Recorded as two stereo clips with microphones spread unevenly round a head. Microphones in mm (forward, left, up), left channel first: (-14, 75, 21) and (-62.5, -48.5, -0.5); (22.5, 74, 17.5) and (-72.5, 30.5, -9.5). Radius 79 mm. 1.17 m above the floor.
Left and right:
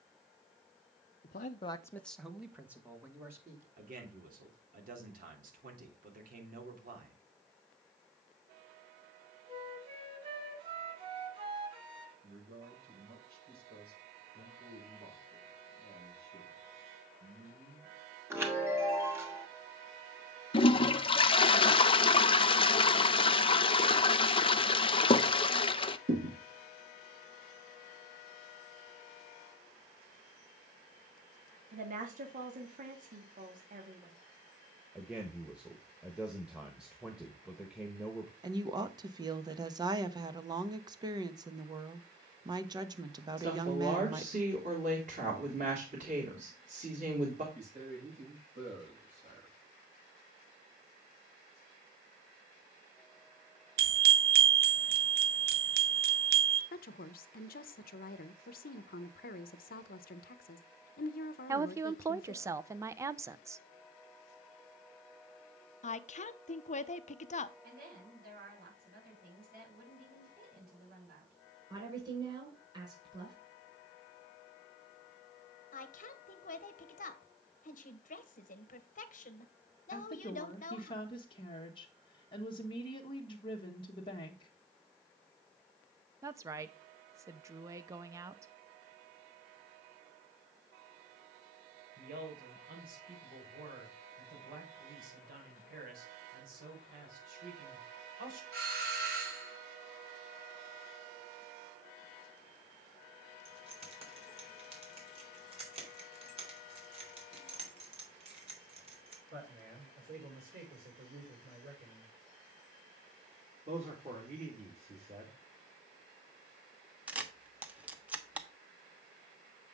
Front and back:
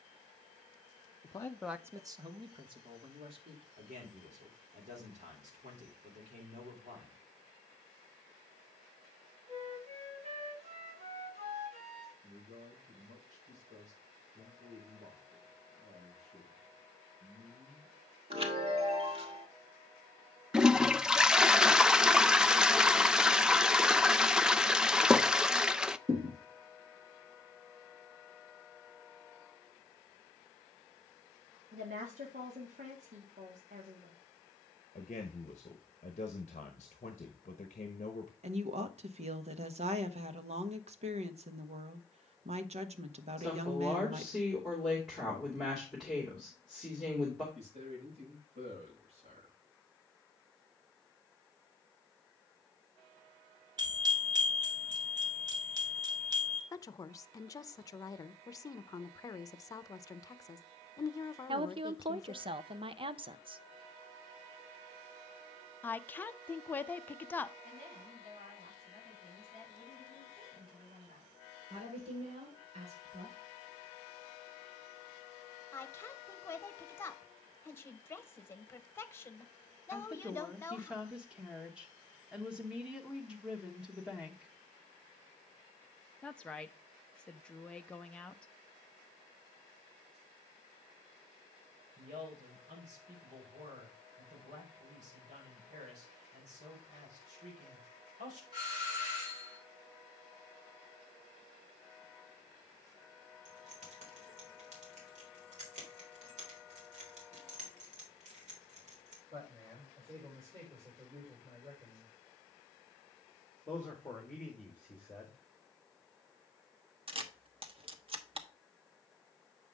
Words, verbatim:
Apply the blacksmith's homely principle when you are speaking. Again he whistled, a dozen times, twenty, but there came no reply. In regard to the much-discussed Temple revival, I assure you... The master falls in France, he falls everywhere. Again he whistled, a dozen times, twenty, but there came no reply. And you ought to feel that as I have had a long experience in the world, my judgment about Some a young man large might... sea or lake trout with mashed potatoes, seasoning with butter. Is there anything further, sir? Such a horse and just such a rider were seen upon the prairies of southwestern Texas in the year of our How Lord have you employed yourself in my absence? I can't think where they pick it up. And then there are lots of other things that wouldn't even fit into the rundown. Got everything now? Asked Fluff. I can't think where they pick it up. And she dresses in perfection. No, At the you door, don't know. He found his carriage and was immediately driven to the bank. That's right, said Drouet, going out. He yelled in unspeakable horror that the black police had done in Paris, and so passed, shrieking, "Hush!" But, ma'am, a fatal mistake is at the root of my reckoning. Those are for immediate use, he said.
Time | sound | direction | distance
1.2 | a man speaking | 75° left | 0.6 m
3.8 | a man speaking | 125° right | 3 m
9.5 | a flute | 160° right | 6 m
12.2 | a man speaking | 120° right | 4.5 m
18.3 | a chime | 175° left | 2 m
20.5 | a toilet flushing | 115° left | 0.5 m
26.1 | a thud | 100° right | 2.5 m
31.7 | a woman speaking | 135° right | 1.9 m
35.0 | a man speaking | 25° right | 1.0 m
38.4 | a woman speaking | 170° right | 1.1 m
43.4 | a woman speaking | 65° right | 2.5 m
47.5 | a man speaking | 145° right | 6 m
53.8 | a bell | 90° right | 0.6 m
56.7 | a woman speaking | 80° left | 0.7 m
61.5 | a woman speaking | 175° right | 0.6 m
65.8 | a woman speaking | 105° left | 0.6 m
67.6 | a woman speaking | 115° right | 5.5 m
71.7 | a woman speaking | 170° right | 4.5 m
75.7 | a woman speaking | 95° left | 1.2 m
79.9 | a woman speaking | 125° left | 1.3 m
86.2 | a woman speaking | 70° right | 0.5 m
92.0 | a man speaking | 120° right | 4.5 m
98.5 | a doorbell | 95° right | 3.5 m
103.5 | keys jangling | 155° right | 3.5 m
109.3 | a man speaking | 95° right | 4 m
113.7 | a man speaking | 60° right | 2.0 m
117.1 | a camera shutter | 170° left | 1.3 m